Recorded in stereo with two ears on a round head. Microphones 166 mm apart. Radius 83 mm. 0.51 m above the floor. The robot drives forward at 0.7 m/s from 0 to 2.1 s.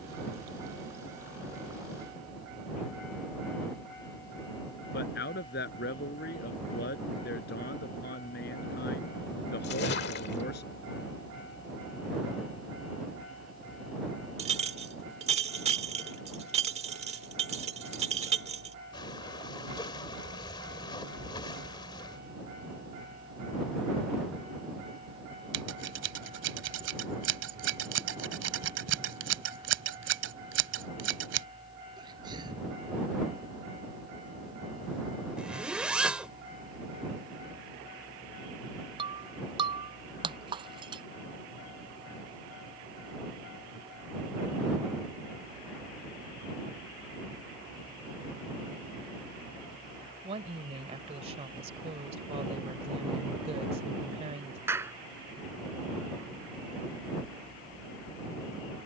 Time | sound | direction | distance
4.9 | a man speaking | 60° left (ahead or behind) | ?
9.6 | a splash | 60° left (ahead or behind) | ?
14.4 | a clink | 35° right (ahead or behind) | ?
18.9 | breathing | 25° left (ahead or behind) | ?
25.5 | scissors | 70° right (ahead or behind) | ?
32.0 | a sneeze | 25° right (ahead or behind) | ?
35.4 | a zipper | 5° right (ahead or behind) | ?
39.0 | breaking glass | 25° right (ahead or behind) | ?
50.2 | a woman speaking | 35° right (ahead or behind) | ?
54.7 | a clap | 15° right (ahead or behind) | ?